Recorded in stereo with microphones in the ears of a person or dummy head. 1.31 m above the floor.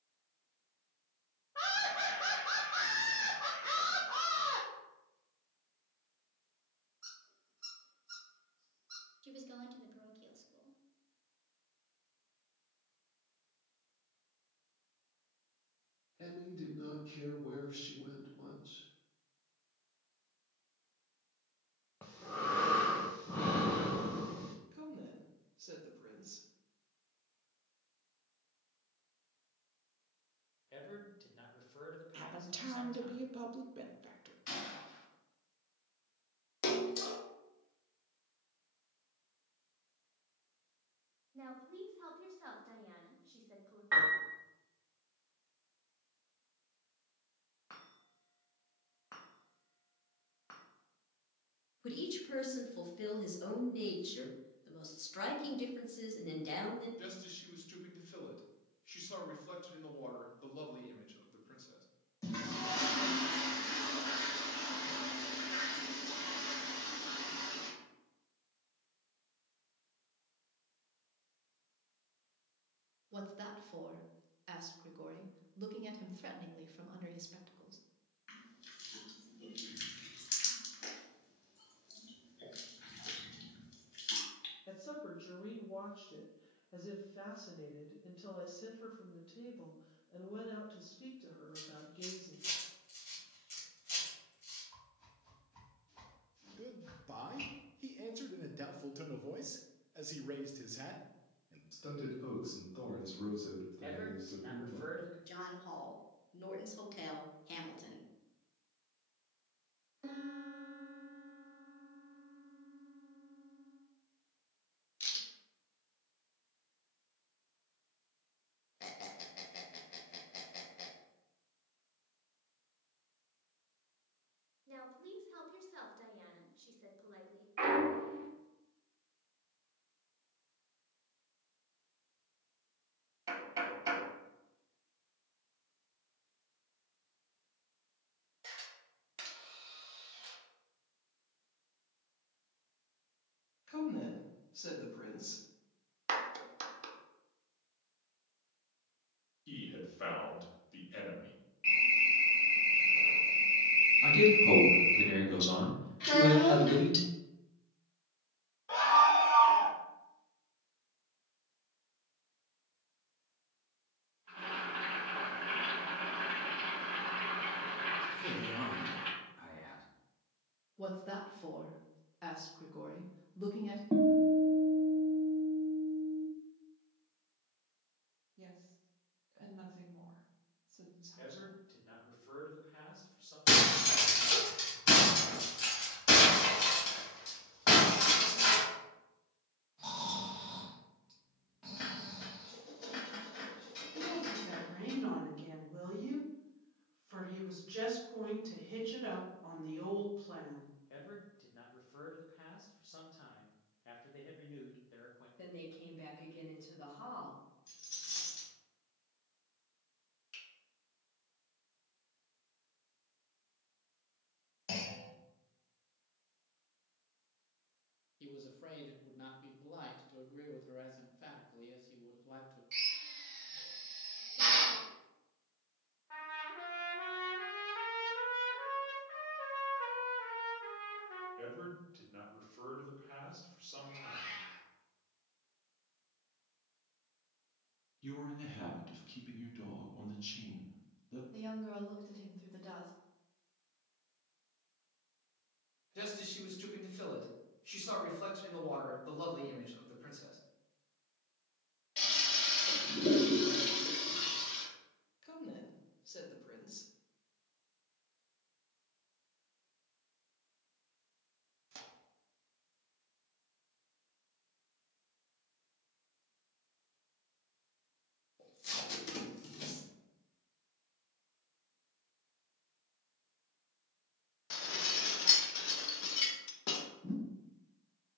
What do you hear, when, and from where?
1.6 s laughter: 15° left (ahead or behind), 1.0 m
7.0 s a squeak: 15° right (ahead or behind), 1.6 m
9.2 s a woman speaking: 35° right (ahead or behind), 0.7 m
16.2 s a woman speaking: 35° left (ahead or behind), 1.2 m
22.0 s breathing: 10° left (ahead or behind), 0.5 m
24.7 s a woman speaking: 60° right (ahead or behind), 0.6 m
30.7 s a man speaking: 30° left (ahead or behind), 0.9 m
32.1 s a woman speaking: 30° right (ahead or behind), 0.5 m
34.5 s a gunshot: 45° left (ahead or behind), 1.9 m
36.6 s a splash: 50° left (ahead or behind), 0.6 m
41.3 s a woman speaking: 10° right (ahead or behind), 0.9 m
43.9 s a piano: 10° right (ahead or behind), 1.1 m
47.7 s a chime: 15° left (ahead or behind), 0.8 m
51.8 s a woman speaking: 70° left (ahead or behind), 0.8 m
57.0 s a man speaking: 40° left (ahead or behind), 0.7 m
62.2 s a toilet flushing: 20° left (ahead or behind), 0.6 m
73.1 s a woman speaking: 55° right (ahead or behind), 0.6 m
78.3 s crushing: 60° left (ahead or behind), 1.7 m
84.7 s a woman speaking: 25° left (ahead or behind), 0.6 m
91.5 s a camera shutter: 50° left (ahead or behind), 1.4 m
94.7 s a whoosh: 10° left (ahead or behind), 1.3 m
96.6 s a man speaking: 15° right (ahead or behind), 0.6 m
101.7 s a man speaking: 30° left (ahead or behind), 1.2 m
103.8 s a man speaking: 15° right (ahead or behind), 1.3 m
105.3 s a woman speaking: 50° left (ahead or behind), 1.0 m
110.0 s a piano: 15° right (ahead or behind), 0.5 m
115.0 s a crack: 15° left (ahead or behind), 0.8 m
118.8 s a squeak: 55° left (ahead or behind), 0.6 m
124.7 s a woman speaking: 60° right (ahead or behind), 0.8 m
127.6 s a clunk: 45° right (ahead or behind), 0.7 m
133.3 s knocking: 20° right (ahead or behind), 0.7 m
138.4 s a camera shutter: 30° right (ahead or behind), 0.8 m
143.7 s a woman speaking: 70° left (ahead or behind), 1.7 m
146.1 s a clap: 50° right (ahead or behind), 0.6 m
149.5 s a man speaking: 65° left (ahead or behind), 1.3 m
151.6 s an alarm: 45° left (ahead or behind), 1.4 m
154.0 s a man speaking: 35° left (ahead or behind), 1.4 m
156.0 s a child speaking: 50° left (ahead or behind), 1.2 m
158.7 s a scream: 15° left (ahead or behind), 0.7 m
164.3 s boiling: 30° right (ahead or behind), 1.5 m
168.1 s a man speaking: 10° left (ahead or behind), 0.6 m
170.8 s a woman speaking: 5° left (ahead or behind), 0.6 m
173.9 s a guitar: 15° right (ahead or behind), 0.5 m
178.4 s a woman speaking: 75° right (ahead or behind), 0.6 m
181.2 s a man speaking: 70° left (ahead or behind), 1.5 m
183.5 s breaking glass: 65° left (ahead or behind), 1.9 m
189.8 s snoring: 5° right (ahead or behind), 1.0 m
191.8 s dishes clattering: 65° left (ahead or behind), 1.3 m
193.9 s a woman speaking: 60° right (ahead or behind), 1.2 m
200.9 s a man speaking: 65° left (ahead or behind), 0.5 m
205.4 s a woman speaking: 55° left (ahead or behind), 1.3 m
207.7 s a dropped coin: 65° left (ahead or behind), 1.8 m
210.3 s a finger snap: 80° left, 1.4 m
214.7 s a clunk: 70° left (ahead or behind), 0.5 m
218.2 s a man speaking: 50° left (ahead or behind), 0.5 m
222.7 s a drill: 50° right (ahead or behind), 0.8 m
226.1 s a trumpet: 20° left (ahead or behind), 1.1 m
231.4 s a man speaking: 40° right (ahead or behind), 1.0 m
233.8 s a cat meowing: 50° left (ahead or behind), 1.7 m
238.0 s a man speaking: 40° left (ahead or behind), 1.8 m
241.3 s a woman speaking: 5° right (ahead or behind), 0.9 m
245.9 s a man speaking: 80° left, 1.9 m
252.0 s a toilet flushing: 35° left (ahead or behind), 1.0 m
255.2 s a woman speaking: 30° left (ahead or behind), 0.8 m
261.7 s tearing paper: 55° right (ahead or behind), 0.6 m
268.4 s tape being pulled: 55° left (ahead or behind), 1.0 m
274.5 s dishes clattering: 65° left (ahead or behind), 0.6 m
277.0 s a thud: 60° left (ahead or behind), 1.7 m